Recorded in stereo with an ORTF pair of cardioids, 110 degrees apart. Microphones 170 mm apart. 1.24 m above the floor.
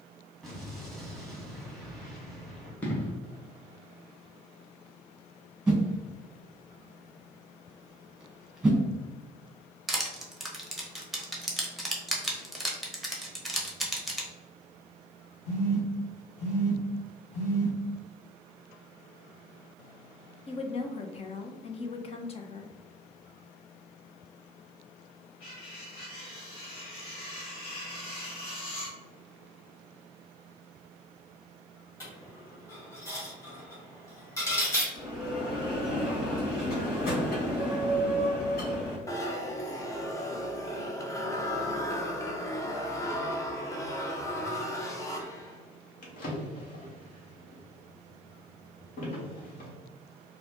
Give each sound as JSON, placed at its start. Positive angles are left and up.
{"t": 0.4, "sound": "an explosion", "azimuth_deg": 0, "distance_m": 1.3}
{"t": 2.8, "sound": "an explosion", "azimuth_deg": 10, "distance_m": 1.0}
{"t": 5.7, "sound": "a whoosh", "azimuth_deg": -5, "distance_m": 1.1}
{"t": 9.9, "sound": "crushing", "azimuth_deg": 0, "distance_m": 0.9}
{"t": 15.4, "sound": "a phone buzzing", "azimuth_deg": 40, "distance_m": 1.4}
{"t": 20.5, "sound": "a woman speaking", "azimuth_deg": 35, "distance_m": 0.6}
{"t": 25.4, "sound": "cutlery clinking", "azimuth_deg": 55, "distance_m": 1.9}
{"t": 32.0, "sound": "a dropped coin", "azimuth_deg": 20, "distance_m": 1.8}
{"t": 34.9, "sound": "a bell", "azimuth_deg": 60, "distance_m": 2.0}
{"t": 39.1, "sound": "a zipper", "azimuth_deg": 20, "distance_m": 0.7}
{"t": 46.0, "sound": "a drawer", "azimuth_deg": 55, "distance_m": 1.4}